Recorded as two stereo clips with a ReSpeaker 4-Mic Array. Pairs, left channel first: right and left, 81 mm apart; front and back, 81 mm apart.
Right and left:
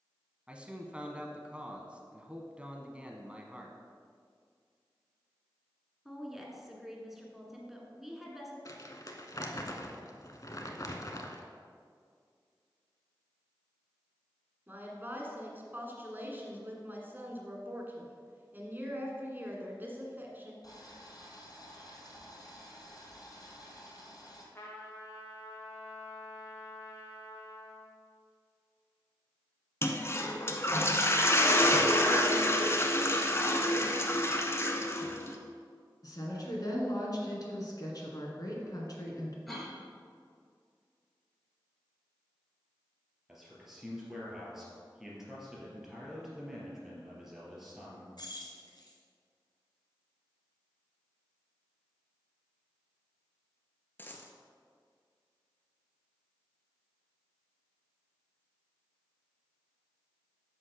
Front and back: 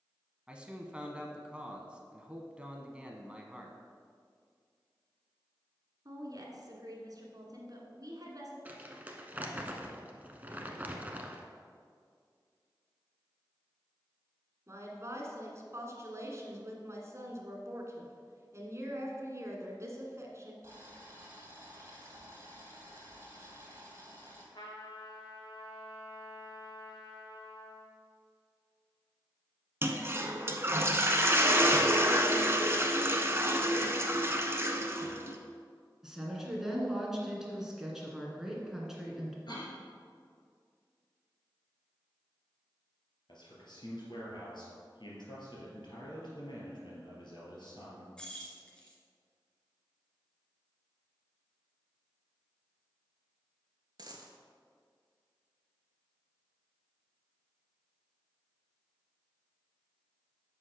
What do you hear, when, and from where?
0.5 s a man speaking: 130° left, 1.0 m
6.0 s a woman speaking: 175° left, 1.7 m
8.7 s crumpling: 120° right, 0.9 m
14.7 s a woman speaking: 145° left, 1.6 m
20.6 s boiling: 125° right, 2.5 m
24.6 s a trumpet: 30° right, 2 m
29.8 s a toilet flushing: 135° right, 0.8 m
36.0 s a woman speaking: 100° right, 2 m
39.5 s a cough: straight ahead, 3 m
43.3 s a man speaking: 5° left, 3 m
48.2 s keys jangling: 75° right, 1.8 m
54.0 s a dropped coin: 155° right, 1.0 m